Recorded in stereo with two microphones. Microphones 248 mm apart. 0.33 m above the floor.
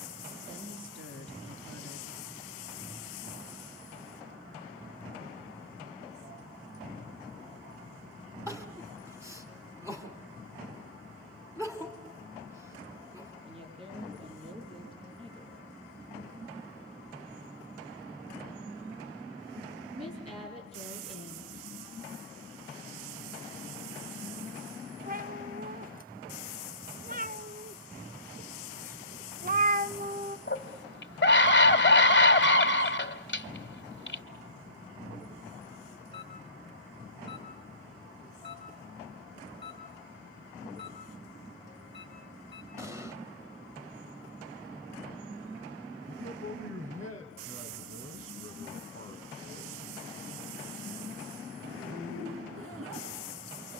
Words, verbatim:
Then he stirred and uttered, and yet there had been no glint either. Miss Abbott drove in.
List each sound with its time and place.
0.5 s a woman speaking: 55° right (ahead or behind), 4 m
8.5 s crying: 10° right (ahead or behind), 2.5 m
13.4 s a woman speaking: 25° right (ahead or behind), 8 m
19.9 s a woman speaking: 75° right (ahead or behind), 7.5 m
25.1 s a cat meowing: 35° right (ahead or behind), 0.5 m
30.5 s a scream: 50° left (ahead or behind), 1.6 m
36.1 s a camera shutter: 45° right (ahead or behind), 4 m
42.8 s an explosion: 10° right (ahead or behind), 1.1 m
46.1 s a man speaking: 70° right (ahead or behind), 2 m
51.5 s a zipper: 65° right (ahead or behind), 4.5 m